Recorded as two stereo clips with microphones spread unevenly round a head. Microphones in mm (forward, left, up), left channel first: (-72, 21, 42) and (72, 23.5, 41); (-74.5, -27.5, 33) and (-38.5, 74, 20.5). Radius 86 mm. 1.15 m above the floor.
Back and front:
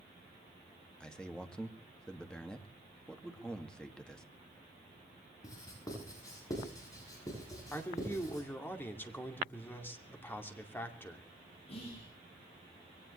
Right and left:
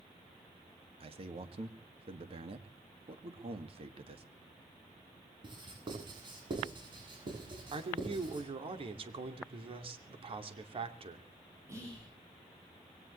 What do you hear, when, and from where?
1.0 s a man speaking: 95° left, 2.5 m
5.4 s writing: 115° left, 9.5 m
7.7 s a man speaking: 105° left, 2.5 m
11.7 s whispering: 135° left, 6 m